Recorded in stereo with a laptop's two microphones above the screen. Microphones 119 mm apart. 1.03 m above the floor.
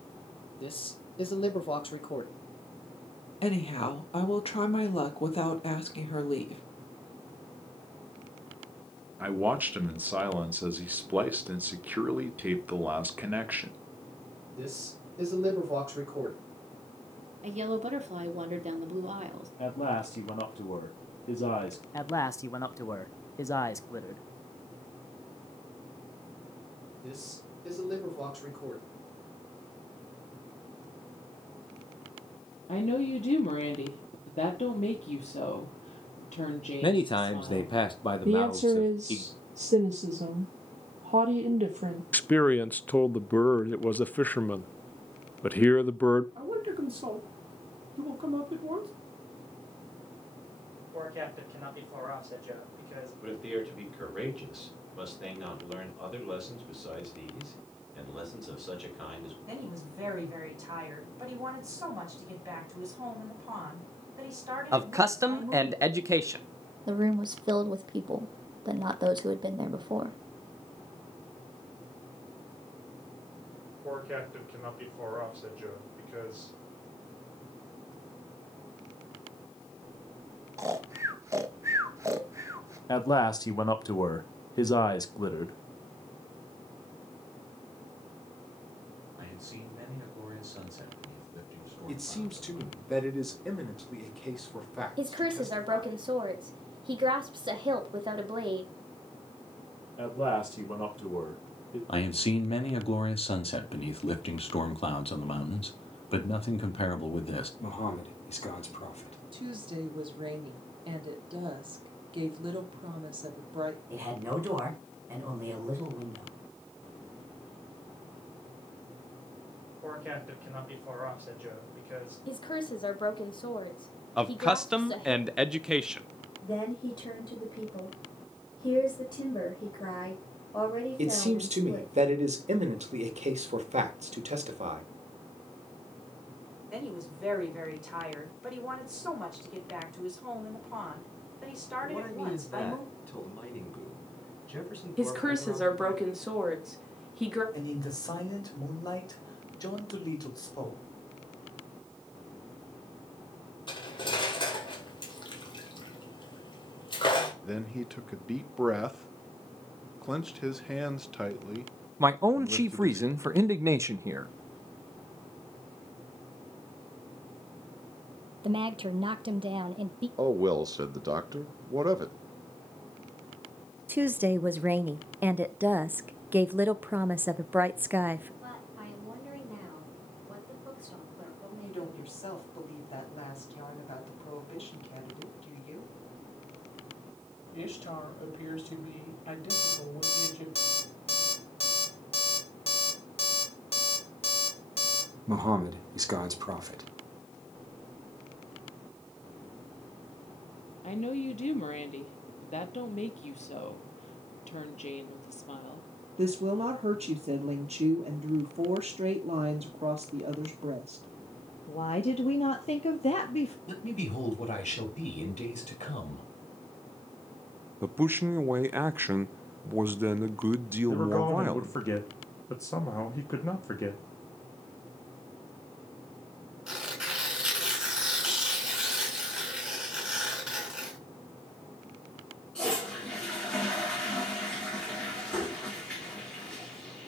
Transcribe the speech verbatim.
This is a LibriVox recording. Anyhow, I will try my luck without asking her leave. I watched him in silence as he spliced and securely taped the last connection. This is a LibriVox recording. A yellow butterfly wandered down the blue aisles. At last he went up to her. His eyes... At last he went up to her. His eyes glittered. This is a LibriVox recording. I know you do, Mirandy, but that don't make you so. Returned James. Many times they passed by the, the mouths of... The answer is cynicism. Haughty indifference. Experience told the bird it was a fisherman. But here the bird... I want to consult. You will come up at once? Poor captain cannot be far off, said Joe, because... But if they are to be courageous, must they not learn other lessons besides these? And lessons of such a kind as... Then he was very, very tired, but he wanted so much to get back to his home in the pond that he started... Of custom and education. The room was filled with people, but not those who had been there before. Poor captain cannot be far off, said Joe, because... At last he went up to her. His eyes glittered. I had seen many a glorious sunset beneath lifting storm. It seems to me that it is eminently a case for facts. His curses are broken swords. He grasps a hilt without a blade. At last he went up to her. It I have seen many a glorious sunset beneath lifting storm clouds on the mountains, but nothing comparable with this. Muhammad is God's prophet. Tuesday was rainy, and at dusk gave little promise of a bright... It had no door, and only a little window. Poor captain cannot be far off, said Joe, because... His curses are broken swords. Of he custom and education. Then he turned to the people. Here's the timber, he cried. Already it seems to me that it is eminently a case for facts to testify. Then he was very, very tired, but he wanted so much to get back to his home in the pond that he started what at I mean once is that, till the mining boom, Jefferson his curses are broken swords. He gr and in the silent moonlight, John Dolittle spoke. Then he took a deep breath, clenched his hands tightly. My own chief reason for indignation here. The magter knocked him down and beat... Oh, well, said the doctor. What of it? Tuesday was rainy, and at dusk gave little promise of a bright sky. But I am wondering now what the bookstore clerk will make. You don't yourself believe that last yarn about the prohibition candidate, do you? Ishtar appears to be identical with the Egyptian. Muhammad is God's prophet. I know you do, Mirandy. That don't make you so, returned Jane with a smile. This will not hurt you, said Ling Chu, and drew four straight lines across the other's breast. Why did we not think of that before? Let me behold what I shall be in days to come. The pushing away action was then a good deal more violent. Would forget, but somehow he could not forget.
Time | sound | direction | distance
0.6 | a man speaking | 50° left (ahead or behind) | 1.2 m
3.4 | a woman speaking | 55° left (ahead or behind) | 1.5 m
9.2 | a man speaking | 15° right (ahead or behind) | 1.6 m
14.6 | a man speaking | 20° right (ahead or behind) | 4 m
17.4 | a woman speaking | 75° right (ahead or behind) | 1.5 m
19.6 | a man speaking | 80° left | 1.7 m
21.9 | a man speaking | 25° left (ahead or behind) | 0.7 m
27.0 | a man speaking | centre (ahead or behind) | 2.5 m
32.7 | a woman speaking | 80° left | 1.8 m
36.8 | a man speaking | 45° left (ahead or behind) | 0.9 m
38.2 | a woman speaking | 85° right | 1.0 m
42.1 | a man speaking | 15° left (ahead or behind) | 0.6 m
46.4 | a man speaking | 50° right (ahead or behind) | 2.5 m
50.9 | a man speaking | 25° right (ahead or behind) | 4 m
53.2 | a man speaking | 5° right (ahead or behind) | 3 m
59.5 | a woman speaking | 30° right (ahead or behind) | 5 m
64.7 | a man speaking | 25° right (ahead or behind) | 0.9 m
66.9 | a woman speaking | 40° right (ahead or behind) | 1.0 m
73.8 | a man speaking | 15° right (ahead or behind) | 5 m
80.6 | snoring | 25° right (ahead or behind) | 1.0 m
82.9 | a man speaking | 35° left (ahead or behind) | 0.9 m
89.2 | a man speaking | 25° right (ahead or behind) | 3.5 m
91.9 | a man speaking | 5° left (ahead or behind) | 2.5 m
95.0 | a woman speaking | 40° right (ahead or behind) | 1.6 m
100.0 | a man speaking | 50° left (ahead or behind) | 4 m
101.9 | a man speaking | 55° left (ahead or behind) | 1.9 m
107.6 | a man speaking | 65° left (ahead or behind) | 3.5 m
109.3 | a woman speaking | 45° right (ahead or behind) | 1.9 m
113.9 | a man speaking | 20° right (ahead or behind) | 3.5 m
119.8 | a man speaking | 15° right (ahead or behind) | 4 m
122.3 | a woman speaking | 45° left (ahead or behind) | 1.3 m
124.2 | a man speaking | 5° right (ahead or behind) | 0.8 m
126.4 | a woman speaking | 35° left (ahead or behind) | 2.5 m
131.0 | a man speaking | 70° right (ahead or behind) | 1.7 m
136.7 | a woman speaking | 5° right (ahead or behind) | 4 m
141.8 | a man speaking | 15° left (ahead or behind) | 4 m
145.0 | a woman speaking | 5° right (ahead or behind) | 1.9 m
147.5 | a man speaking | 35° left (ahead or behind) | 2.5 m
153.7 | cutlery clinking | 40° left (ahead or behind) | 2 m
157.4 | a man speaking | 5° right (ahead or behind) | 0.8 m
162.0 | a man speaking | 25° right (ahead or behind) | 0.7 m
168.4 | a woman speaking | 45° right (ahead or behind) | 0.9 m
170.2 | a man speaking | 30° right (ahead or behind) | 0.6 m
173.9 | a woman speaking | 15° right (ahead or behind) | 0.7 m
178.4 | a woman speaking | 15° right (ahead or behind) | 4.5 m
181.6 | a woman speaking | 60° left (ahead or behind) | 5 m
187.5 | a woman speaking | 60° left (ahead or behind) | 4.5 m
189.5 | an alarm clock | 55° left (ahead or behind) | 1.7 m
195.3 | a man speaking | 30° right (ahead or behind) | 1.1 m
200.8 | a woman speaking | 75° left (ahead or behind) | 1.4 m
206.2 | a woman speaking | 65° right (ahead or behind) | 1.2 m
211.7 | a woman speaking | 60° left (ahead or behind) | 1.1 m
213.7 | a man speaking | 75° left (ahead or behind) | 3 m
217.8 | a man speaking | 20° right (ahead or behind) | 0.6 m
220.9 | a man speaking | 25° left (ahead or behind) | 1.6 m
226.7 | tearing paper | 5° right (ahead or behind) | 5 m
232.6 | a toilet flushing | 5° left (ahead or behind) | 3 m